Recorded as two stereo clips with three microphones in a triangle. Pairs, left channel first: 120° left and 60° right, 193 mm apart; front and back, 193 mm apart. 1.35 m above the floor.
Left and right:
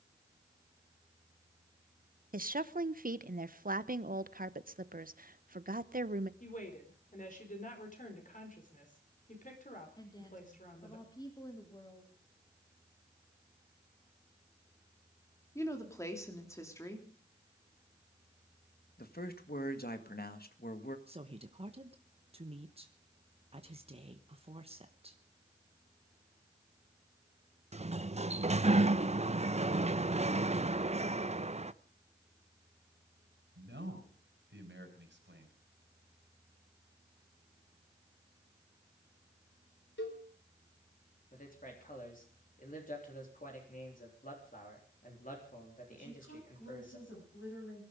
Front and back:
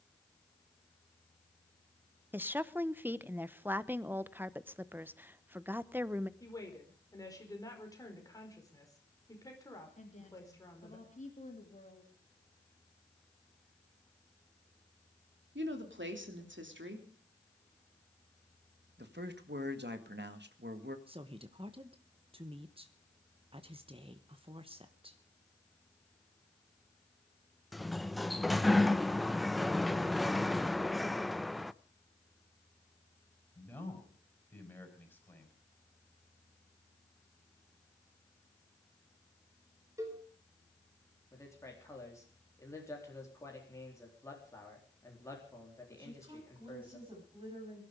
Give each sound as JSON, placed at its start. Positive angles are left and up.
{"t": 2.3, "sound": "a woman speaking", "azimuth_deg": -100, "distance_m": 0.8}
{"t": 6.4, "sound": "a woman speaking", "azimuth_deg": 70, "distance_m": 4.5}
{"t": 10.0, "sound": "a woman speaking", "azimuth_deg": 50, "distance_m": 2.5}
{"t": 15.6, "sound": "a woman speaking", "azimuth_deg": -165, "distance_m": 3.0}
{"t": 19.0, "sound": "a man speaking", "azimuth_deg": 155, "distance_m": 1.7}
{"t": 21.1, "sound": "a woman speaking", "azimuth_deg": -115, "distance_m": 1.0}
{"t": 27.7, "sound": "a sliding door", "azimuth_deg": -90, "distance_m": 0.5}
{"t": 33.5, "sound": "a man speaking", "azimuth_deg": -80, "distance_m": 5.5}
{"t": 40.0, "sound": "a cowbell", "azimuth_deg": 105, "distance_m": 4.0}
{"t": 41.3, "sound": "a man speaking", "azimuth_deg": 75, "distance_m": 3.5}
{"t": 46.0, "sound": "a woman speaking", "azimuth_deg": 120, "distance_m": 10.0}